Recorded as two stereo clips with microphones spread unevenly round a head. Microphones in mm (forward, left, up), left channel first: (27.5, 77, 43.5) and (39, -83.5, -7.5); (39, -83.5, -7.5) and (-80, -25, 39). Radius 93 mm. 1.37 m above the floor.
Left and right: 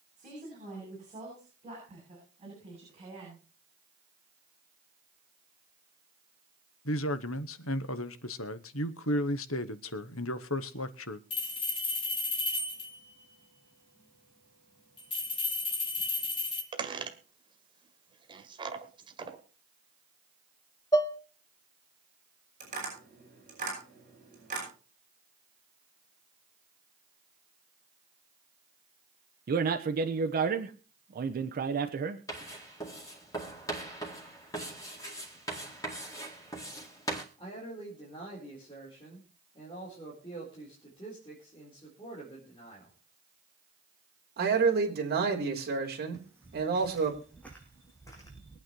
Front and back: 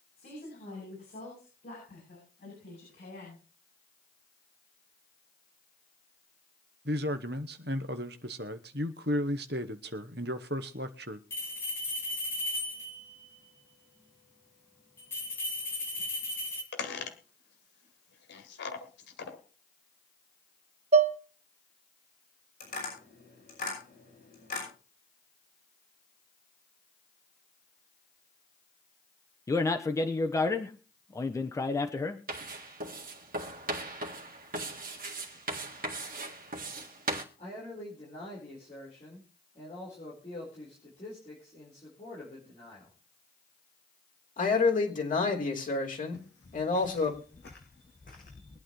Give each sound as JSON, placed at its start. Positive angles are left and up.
{"t": 0.2, "sound": "a woman speaking", "azimuth_deg": -35, "distance_m": 8.0}
{"t": 6.8, "sound": "a man speaking", "azimuth_deg": 115, "distance_m": 0.9}
{"t": 11.3, "sound": "a bell", "azimuth_deg": 65, "distance_m": 1.7}
{"t": 16.7, "sound": "a squeak", "azimuth_deg": -15, "distance_m": 1.8}
{"t": 20.9, "sound": "dishes clattering", "azimuth_deg": 155, "distance_m": 0.6}
{"t": 22.6, "sound": "tapping", "azimuth_deg": -40, "distance_m": 10.0}
{"t": 29.5, "sound": "a man speaking", "azimuth_deg": -85, "distance_m": 1.1}
{"t": 32.3, "sound": "writing", "azimuth_deg": 165, "distance_m": 2.0}
{"t": 37.4, "sound": "a man speaking", "azimuth_deg": 35, "distance_m": 4.0}
{"t": 44.4, "sound": "a man speaking", "azimuth_deg": -55, "distance_m": 4.0}
{"t": 46.1, "sound": "footsteps", "azimuth_deg": -5, "distance_m": 4.0}